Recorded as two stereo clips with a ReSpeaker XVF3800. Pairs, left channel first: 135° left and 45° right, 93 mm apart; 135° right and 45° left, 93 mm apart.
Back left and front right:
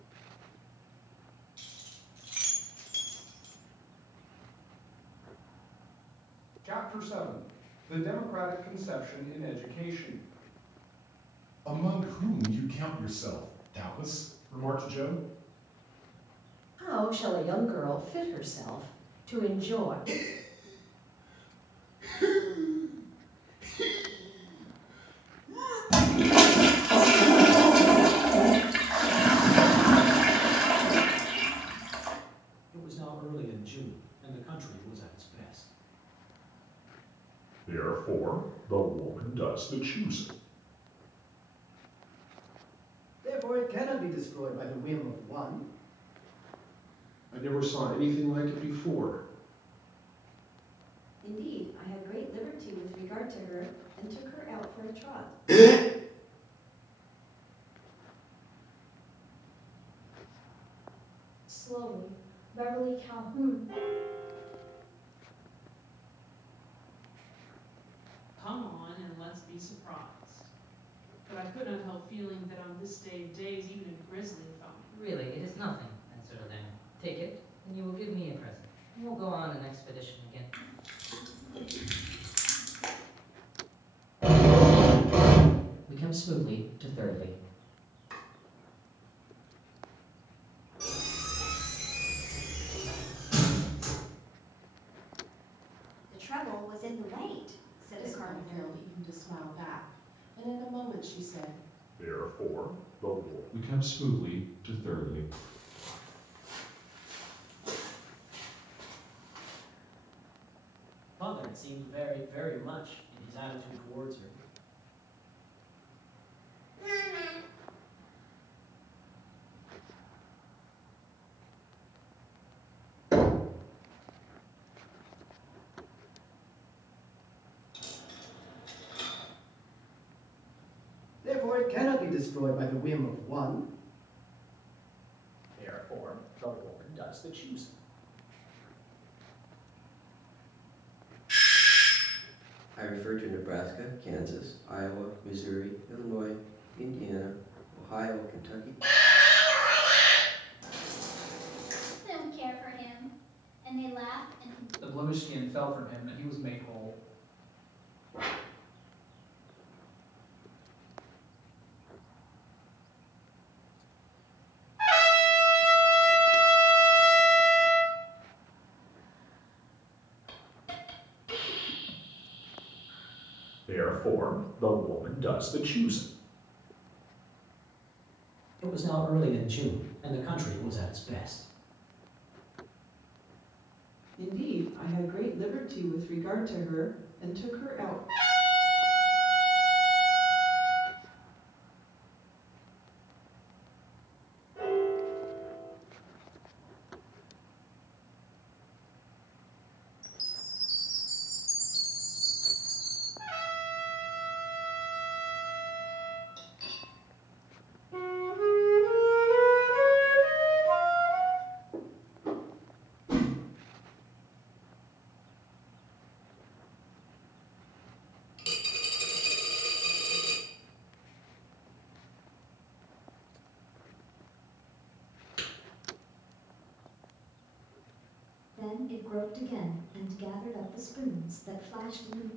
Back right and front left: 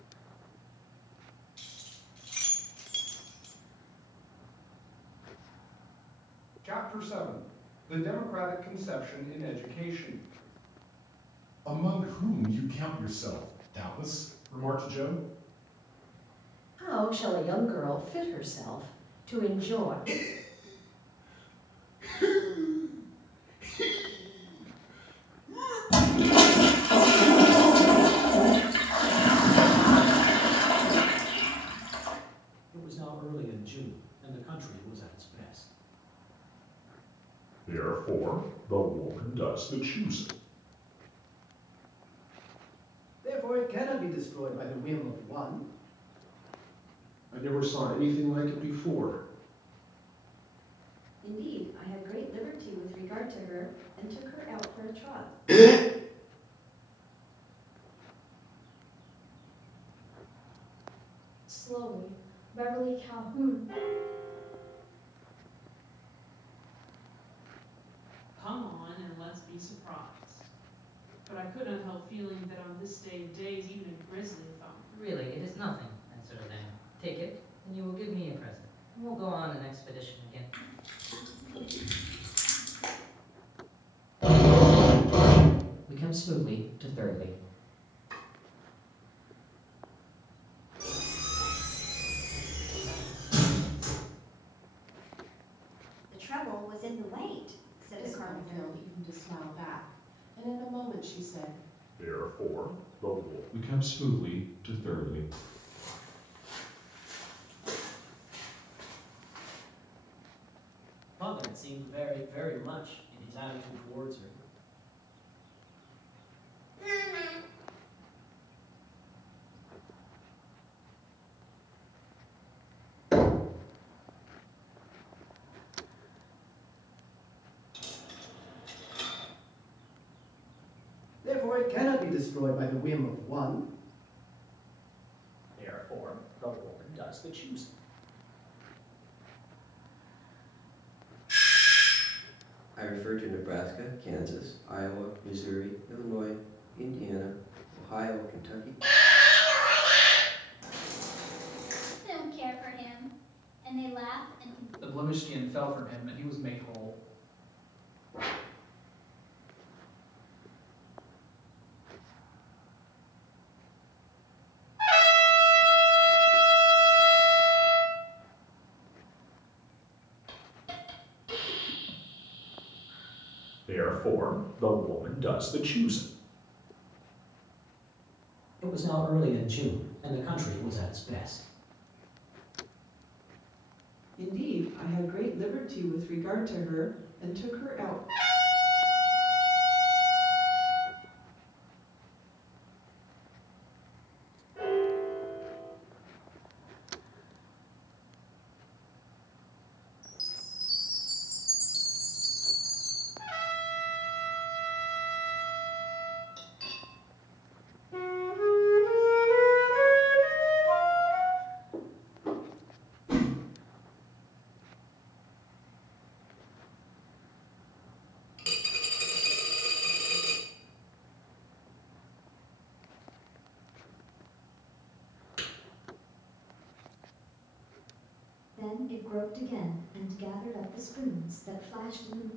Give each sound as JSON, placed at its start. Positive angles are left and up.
{"t": 1.6, "sound": "keys jangling", "azimuth_deg": -55, "distance_m": 0.8}
{"t": 6.6, "sound": "a man speaking", "azimuth_deg": -35, "distance_m": 1.8}
{"t": 11.7, "sound": "a man speaking", "azimuth_deg": 20, "distance_m": 1.5}
{"t": 16.8, "sound": "a woman speaking", "azimuth_deg": -80, "distance_m": 1.0}
{"t": 20.1, "sound": "a gasp", "azimuth_deg": -70, "distance_m": 0.7}
{"t": 25.9, "sound": "a toilet flushing", "azimuth_deg": -125, "distance_m": 0.5}
{"t": 32.7, "sound": "a man speaking", "azimuth_deg": 15, "distance_m": 0.8}
{"t": 37.7, "sound": "a man speaking", "azimuth_deg": -175, "distance_m": 1.1}
{"t": 43.2, "sound": "a man speaking", "azimuth_deg": -75, "distance_m": 1.0}
{"t": 47.3, "sound": "a man speaking", "azimuth_deg": 35, "distance_m": 0.7}
{"t": 51.2, "sound": "a woman speaking", "azimuth_deg": 105, "distance_m": 1.1}
{"t": 55.5, "sound": "a gasp", "azimuth_deg": 160, "distance_m": 0.6}
{"t": 61.5, "sound": "a woman speaking", "azimuth_deg": -35, "distance_m": 1.8}
{"t": 63.7, "sound": "a piano", "azimuth_deg": -40, "distance_m": 1.2}
{"t": 68.4, "sound": "a woman speaking", "azimuth_deg": 110, "distance_m": 1.0}
{"t": 74.9, "sound": "a man speaking", "azimuth_deg": -40, "distance_m": 1.7}
{"t": 80.5, "sound": "crushing", "azimuth_deg": -125, "distance_m": 0.6}
{"t": 84.2, "sound": "a drill", "azimuth_deg": -105, "distance_m": 0.6}
{"t": 85.9, "sound": "a man speaking", "azimuth_deg": -65, "distance_m": 1.2}
{"t": 88.1, "sound": "chopping", "azimuth_deg": 35, "distance_m": 1.4}
{"t": 90.8, "sound": "a squeak", "azimuth_deg": 50, "distance_m": 1.2}
{"t": 96.1, "sound": "a woman speaking", "azimuth_deg": -10, "distance_m": 1.3}
{"t": 98.0, "sound": "a woman speaking", "azimuth_deg": -65, "distance_m": 1.9}
{"t": 102.0, "sound": "a man speaking", "azimuth_deg": 70, "distance_m": 0.8}
{"t": 103.5, "sound": "a man speaking", "azimuth_deg": -55, "distance_m": 1.7}
{"t": 105.3, "sound": "footsteps", "azimuth_deg": -160, "distance_m": 0.6}
{"t": 111.2, "sound": "a man speaking", "azimuth_deg": -10, "distance_m": 1.9}
{"t": 116.8, "sound": "a child speaking", "azimuth_deg": -45, "distance_m": 1.9}
{"t": 123.1, "sound": "knocking", "azimuth_deg": -50, "distance_m": 0.6}
{"t": 127.7, "sound": "a dropped coin", "azimuth_deg": 145, "distance_m": 0.7}
{"t": 131.2, "sound": "a man speaking", "azimuth_deg": -160, "distance_m": 0.8}
{"t": 135.6, "sound": "a man speaking", "azimuth_deg": -45, "distance_m": 1.0}
{"t": 141.3, "sound": "a doorbell", "azimuth_deg": 55, "distance_m": 1.4}
{"t": 142.8, "sound": "a man speaking", "azimuth_deg": -15, "distance_m": 0.8}
{"t": 148.8, "sound": "a shout", "azimuth_deg": 160, "distance_m": 1.0}
{"t": 150.6, "sound": "dripping", "azimuth_deg": -20, "distance_m": 0.8}
{"t": 152.0, "sound": "a woman speaking", "azimuth_deg": -25, "distance_m": 1.3}
{"t": 154.8, "sound": "a man speaking", "azimuth_deg": -35, "distance_m": 1.9}
{"t": 158.1, "sound": "a whoosh", "azimuth_deg": -95, "distance_m": 1.3}
{"t": 164.8, "sound": "a trumpet", "azimuth_deg": 45, "distance_m": 1.0}
{"t": 170.3, "sound": "a hiss", "azimuth_deg": 85, "distance_m": 0.9}
{"t": 173.7, "sound": "a man speaking", "azimuth_deg": 160, "distance_m": 0.7}
{"t": 178.6, "sound": "a man speaking", "azimuth_deg": 20, "distance_m": 1.7}
{"t": 184.2, "sound": "a woman speaking", "azimuth_deg": -35, "distance_m": 1.8}
{"t": 188.1, "sound": "a trumpet", "azimuth_deg": -25, "distance_m": 1.3}
{"t": 194.6, "sound": "a piano", "azimuth_deg": -15, "distance_m": 2.0}
{"t": 200.0, "sound": "a chime", "azimuth_deg": -35, "distance_m": 1.0}
{"t": 203.2, "sound": "a trumpet", "azimuth_deg": -85, "distance_m": 0.9}
{"t": 206.4, "sound": "cutlery clinking", "azimuth_deg": -55, "distance_m": 0.7}
{"t": 207.9, "sound": "a flute", "azimuth_deg": -75, "distance_m": 0.9}
{"t": 211.7, "sound": "dishes clattering", "azimuth_deg": -50, "distance_m": 0.9}
{"t": 213.1, "sound": "a whoosh", "azimuth_deg": -35, "distance_m": 1.4}
{"t": 218.4, "sound": "a dropped coin", "azimuth_deg": 155, "distance_m": 0.7}
{"t": 225.4, "sound": "tapping", "azimuth_deg": -15, "distance_m": 1.6}
{"t": 228.6, "sound": "a woman speaking", "azimuth_deg": 10, "distance_m": 0.9}